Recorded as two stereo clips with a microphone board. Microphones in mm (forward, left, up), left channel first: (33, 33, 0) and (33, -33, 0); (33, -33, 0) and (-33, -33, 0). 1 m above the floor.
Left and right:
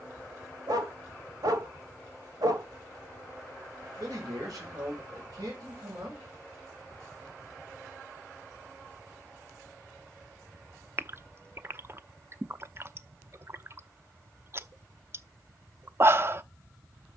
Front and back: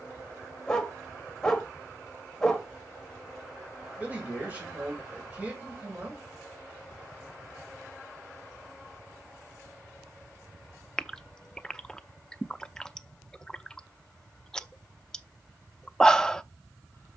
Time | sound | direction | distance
0.7 | a dog barking | 80° right | 1.6 m
4.0 | a man speaking | 115° right | 5 m
11.0 | a gasp | 75° right | 0.6 m